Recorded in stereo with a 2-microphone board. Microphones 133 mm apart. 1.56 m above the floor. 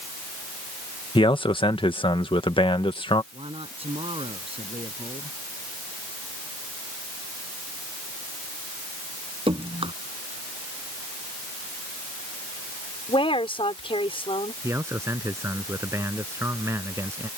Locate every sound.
1.1 s a man speaking: 35° left (ahead or behind)
3.3 s a man speaking: 40° right (ahead or behind)
9.5 s dripping: 40° right (ahead or behind)
13.1 s a woman speaking: 40° left (ahead or behind)
14.6 s a man speaking: 20° right (ahead or behind)